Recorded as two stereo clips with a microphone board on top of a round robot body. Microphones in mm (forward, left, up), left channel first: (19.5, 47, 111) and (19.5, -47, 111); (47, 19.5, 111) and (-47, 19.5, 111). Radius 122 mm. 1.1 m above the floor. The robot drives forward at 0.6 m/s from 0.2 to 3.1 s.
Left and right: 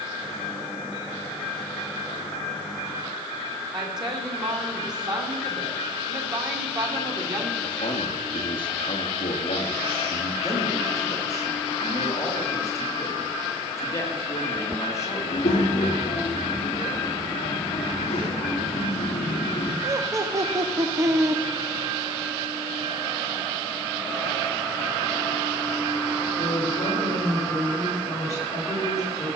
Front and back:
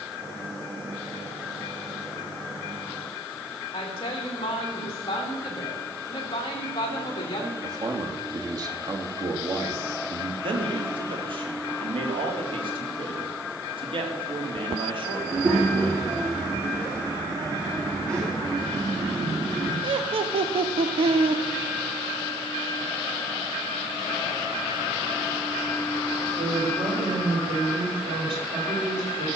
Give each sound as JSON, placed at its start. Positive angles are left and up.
{"t": 3.7, "sound": "a woman speaking", "azimuth_deg": -45, "distance_m": 2.5}
{"t": 7.6, "sound": "a man speaking", "azimuth_deg": 130, "distance_m": 1.7}
{"t": 10.4, "sound": "a man speaking", "azimuth_deg": 150, "distance_m": 3.0}
{"t": 15.2, "sound": "a child speaking", "azimuth_deg": 125, "distance_m": 1.9}
{"t": 19.8, "sound": "laughter", "azimuth_deg": -150, "distance_m": 0.7}
{"t": 26.4, "sound": "a woman speaking", "azimuth_deg": 145, "distance_m": 5.0}